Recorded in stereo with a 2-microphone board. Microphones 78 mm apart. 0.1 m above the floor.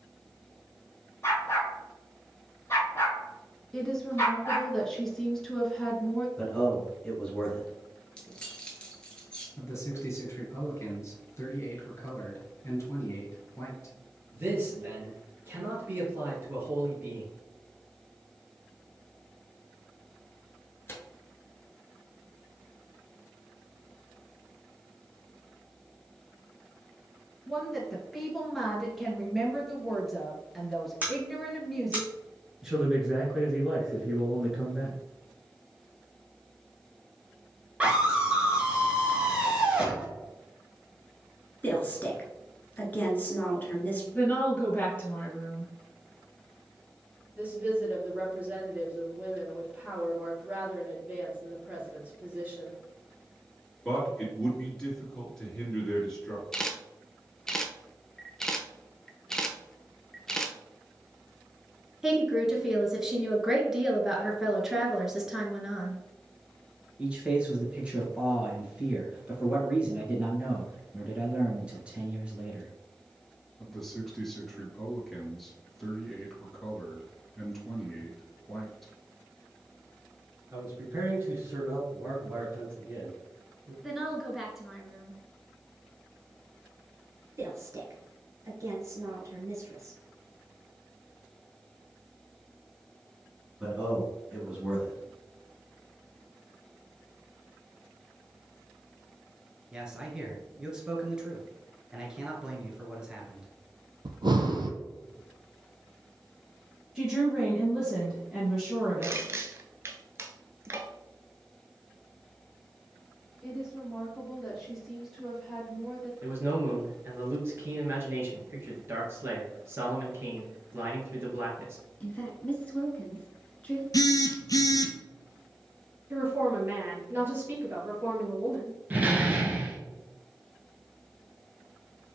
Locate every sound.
1.2 s a dog barking: 35° left (ahead or behind), 1.3 m
3.7 s a woman speaking: 5° left (ahead or behind), 1.1 m
6.4 s a man speaking: 10° left (ahead or behind), 1.5 m
8.2 s keys jangling: 15° left (ahead or behind), 1.1 m
9.6 s a man speaking: 40° left (ahead or behind), 1.6 m
14.3 s a man speaking: 30° right (ahead or behind), 2.0 m
20.9 s tearing paper: 30° left (ahead or behind), 0.7 m
27.5 s a woman speaking: centre (ahead or behind), 1.5 m
31.0 s scissors: 20° right (ahead or behind), 1.8 m
32.6 s a man speaking: 5° right (ahead or behind), 1.1 m
37.8 s a scream: 15° right (ahead or behind), 1.5 m
41.6 s a woman speaking: 25° left (ahead or behind), 1.2 m
44.1 s a woman speaking: 15° left (ahead or behind), 1.6 m
47.4 s a woman speaking: 20° right (ahead or behind), 1.9 m
53.9 s a man speaking: 10° left (ahead or behind), 2.0 m
56.5 s a camera shutter: 10° left (ahead or behind), 0.5 m
62.0 s a woman speaking: 5° right (ahead or behind), 1.2 m
67.0 s a man speaking: 15° right (ahead or behind), 1.7 m
73.6 s a man speaking: 5° left (ahead or behind), 1.6 m
80.5 s a man speaking: 30° right (ahead or behind), 1.4 m
83.8 s a woman speaking: centre (ahead or behind), 1.1 m
87.4 s a woman speaking: 40° right (ahead or behind), 1.5 m
93.6 s a man speaking: 15° right (ahead or behind), 1.8 m
99.7 s a man speaking: 10° right (ahead or behind), 1.2 m
104.0 s breathing: 75° right (ahead or behind), 0.7 m
107.0 s a woman speaking: 10° right (ahead or behind), 1.6 m
109.0 s crushing: 35° right (ahead or behind), 0.7 m
113.4 s a woman speaking: centre (ahead or behind), 1.5 m
116.2 s a man speaking: 35° right (ahead or behind), 1.6 m
122.0 s a woman speaking: 20° left (ahead or behind), 1.1 m
123.9 s a phone buzzing: 55° left (ahead or behind), 0.5 m
126.1 s a woman speaking: 30° right (ahead or behind), 1.7 m
128.9 s a door slam: 25° right (ahead or behind), 0.8 m